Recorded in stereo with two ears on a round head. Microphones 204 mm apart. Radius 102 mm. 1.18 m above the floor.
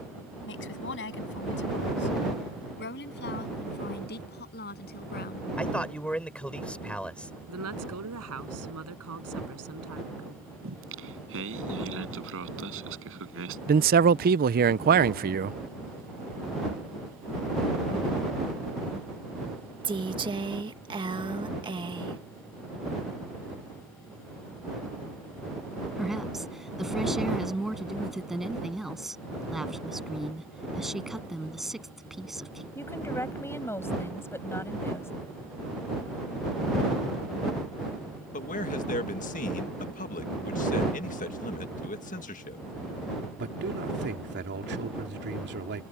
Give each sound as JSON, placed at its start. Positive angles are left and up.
{"t": 0.5, "sound": "a woman speaking", "side_deg": 60}
{"t": 5.6, "sound": "a man speaking", "side_deg": 5}
{"t": 7.5, "sound": "a woman speaking", "side_deg": -75}
{"t": 10.6, "sound": "singing", "side_deg": -65}
{"t": 13.7, "sound": "a man speaking", "side_deg": -40}
{"t": 19.8, "sound": "a woman speaking", "side_deg": -20}
{"t": 25.9, "sound": "a woman speaking", "side_deg": 0}
{"t": 32.8, "sound": "a woman speaking", "side_deg": 10}
{"t": 38.3, "sound": "a man speaking", "side_deg": 35}
{"t": 43.4, "sound": "a man speaking", "side_deg": -50}